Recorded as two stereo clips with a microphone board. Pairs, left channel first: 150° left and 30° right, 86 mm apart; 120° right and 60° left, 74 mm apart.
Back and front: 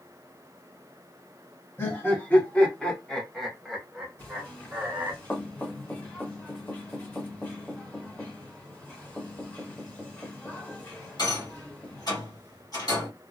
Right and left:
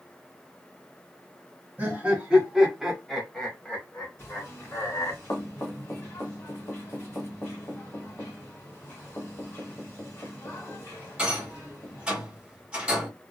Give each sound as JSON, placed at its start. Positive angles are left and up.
{"t": 1.8, "sound": "laughter", "azimuth_deg": 110, "distance_m": 1.3}
{"t": 4.2, "sound": "knocking", "azimuth_deg": -155, "distance_m": 1.3}
{"t": 11.2, "sound": "a rattle", "azimuth_deg": 140, "distance_m": 2.0}